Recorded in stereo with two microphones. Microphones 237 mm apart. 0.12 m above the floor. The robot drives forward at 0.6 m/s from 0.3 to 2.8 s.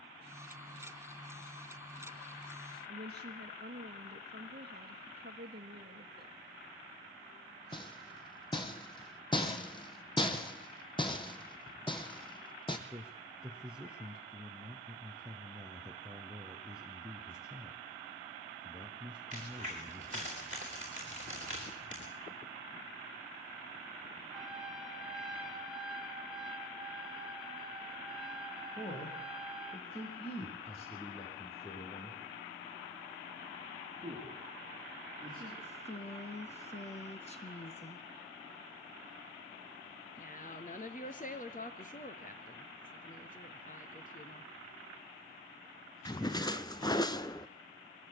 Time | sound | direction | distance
2.9 | a woman speaking | 45° right (ahead or behind) | 1.6 m
7.7 | a rattle | 20° left (ahead or behind) | 1.9 m
12.9 | a man speaking | 5° right (ahead or behind) | 2.5 m
19.3 | a crack | 30° right (ahead or behind) | 7.5 m
24.3 | a trumpet | centre (ahead or behind) | 4 m
28.8 | a man speaking | 25° left (ahead or behind) | 7.5 m
34.0 | a man speaking | 20° right (ahead or behind) | 9.5 m
35.6 | a woman speaking | 30° left (ahead or behind) | 1.7 m
40.2 | a woman speaking | 35° left (ahead or behind) | 1.5 m
46.0 | a splash | 15° left (ahead or behind) | 0.7 m